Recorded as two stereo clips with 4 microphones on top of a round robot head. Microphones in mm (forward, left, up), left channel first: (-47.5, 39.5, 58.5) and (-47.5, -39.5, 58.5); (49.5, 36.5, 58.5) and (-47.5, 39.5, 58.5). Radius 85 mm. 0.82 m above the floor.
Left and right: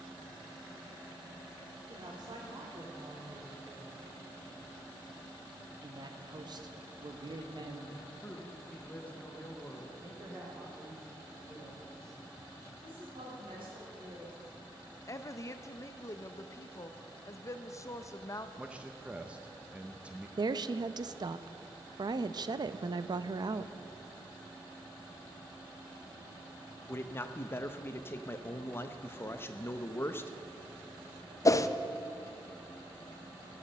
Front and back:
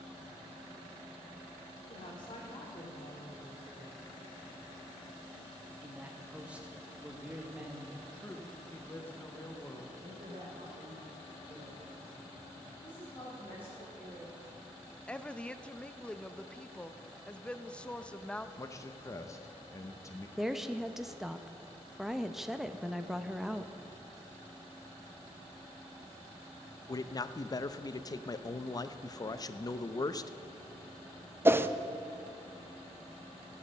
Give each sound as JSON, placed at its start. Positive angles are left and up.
{"t": 1.9, "sound": "a woman speaking", "azimuth_deg": -50, "distance_m": 2.0}
{"t": 5.8, "sound": "a man speaking", "azimuth_deg": -105, "distance_m": 1.4}
{"t": 8.2, "sound": "a man speaking", "azimuth_deg": 45, "distance_m": 1.0}
{"t": 10.0, "sound": "a man speaking", "azimuth_deg": -140, "distance_m": 3.5}
{"t": 12.8, "sound": "a woman speaking", "azimuth_deg": -75, "distance_m": 5.0}
{"t": 15.1, "sound": "a woman speaking", "azimuth_deg": 75, "distance_m": 0.7}
{"t": 18.6, "sound": "a man speaking", "azimuth_deg": -25, "distance_m": 0.8}
{"t": 20.4, "sound": "a woman speaking", "azimuth_deg": -95, "distance_m": 0.6}
{"t": 26.9, "sound": "a man speaking", "azimuth_deg": 40, "distance_m": 0.6}
{"t": 31.4, "sound": "a whoosh", "azimuth_deg": 120, "distance_m": 0.6}